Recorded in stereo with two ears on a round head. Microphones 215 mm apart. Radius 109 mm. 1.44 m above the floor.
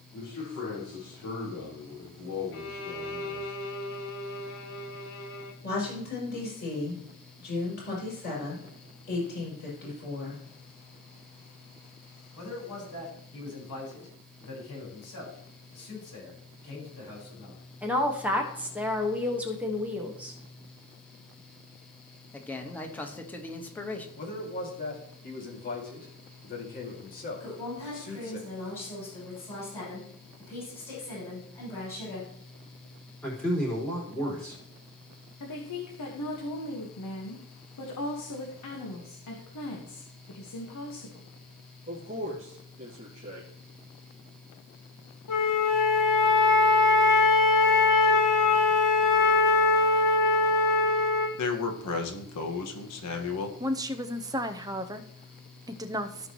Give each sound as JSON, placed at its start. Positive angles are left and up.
{"t": 0.1, "sound": "a man speaking", "side_deg": 65, "distance_m": 4.0}
{"t": 2.5, "sound": "a violin", "side_deg": 75, "distance_m": 1.1}
{"t": 5.6, "sound": "a woman speaking", "side_deg": 50, "distance_m": 6.0}
{"t": 12.3, "sound": "a man speaking", "side_deg": 85, "distance_m": 4.5}
{"t": 17.8, "sound": "a woman speaking", "side_deg": -5, "distance_m": 1.4}
{"t": 22.3, "sound": "a man speaking", "side_deg": 5, "distance_m": 1.3}
{"t": 24.2, "sound": "a man speaking", "side_deg": 40, "distance_m": 2.0}
{"t": 27.4, "sound": "a woman speaking", "side_deg": 30, "distance_m": 6.0}
{"t": 33.2, "sound": "a man speaking", "side_deg": 5, "distance_m": 4.0}
{"t": 35.4, "sound": "a woman speaking", "side_deg": 85, "distance_m": 1.5}
{"t": 41.9, "sound": "a man speaking", "side_deg": -25, "distance_m": 2.5}
{"t": 45.3, "sound": "a flute", "side_deg": 85, "distance_m": 1.3}
{"t": 51.4, "sound": "a man speaking", "side_deg": 80, "distance_m": 1.6}
{"t": 53.6, "sound": "a woman speaking", "side_deg": -15, "distance_m": 0.6}